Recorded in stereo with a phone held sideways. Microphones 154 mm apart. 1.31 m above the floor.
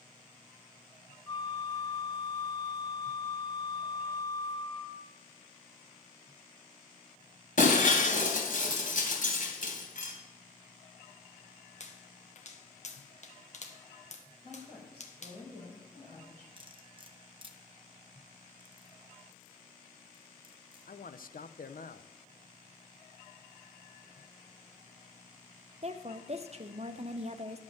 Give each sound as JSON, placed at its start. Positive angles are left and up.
{"t": 1.3, "sound": "a flute", "side_deg": 25, "distance_m": 1.4}
{"t": 7.6, "sound": "breaking glass", "side_deg": 65, "distance_m": 2.5}
{"t": 11.8, "sound": "a pop", "side_deg": 50, "distance_m": 1.2}
{"t": 14.4, "sound": "a woman speaking", "side_deg": 45, "distance_m": 6.0}
{"t": 16.6, "sound": "cutlery clinking", "side_deg": -35, "distance_m": 0.8}
{"t": 20.9, "sound": "a man speaking", "side_deg": 70, "distance_m": 0.6}
{"t": 25.8, "sound": "a woman speaking", "side_deg": -45, "distance_m": 0.7}